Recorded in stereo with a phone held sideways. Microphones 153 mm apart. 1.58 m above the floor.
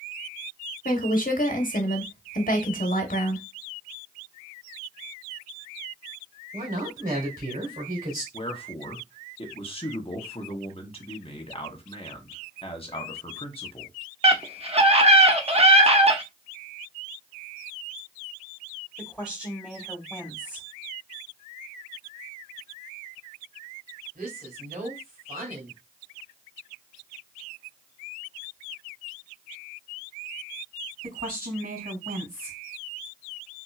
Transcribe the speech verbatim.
Sprinkle with sugar and cinnamon and bake until light brown. Why not? Demanded Peter, for he could... Wherefore, it was suitable for the woman to be made out of man, as out of her principle. The question made her wince. This is no funnin'. The question made her wince.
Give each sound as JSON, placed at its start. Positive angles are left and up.
{"t": 0.8, "sound": "a woman speaking", "side_deg": 65, "distance_m": 1.1}
{"t": 6.5, "sound": "a man speaking", "side_deg": -65, "distance_m": 2.0}
{"t": 8.3, "sound": "a man speaking", "side_deg": 35, "distance_m": 1.1}
{"t": 14.2, "sound": "a scream", "side_deg": -40, "distance_m": 0.9}
{"t": 19.0, "sound": "a woman speaking", "side_deg": 0, "distance_m": 1.6}
{"t": 24.1, "sound": "a woman speaking", "side_deg": -75, "distance_m": 2.5}
{"t": 31.0, "sound": "a woman speaking", "side_deg": -75, "distance_m": 3.0}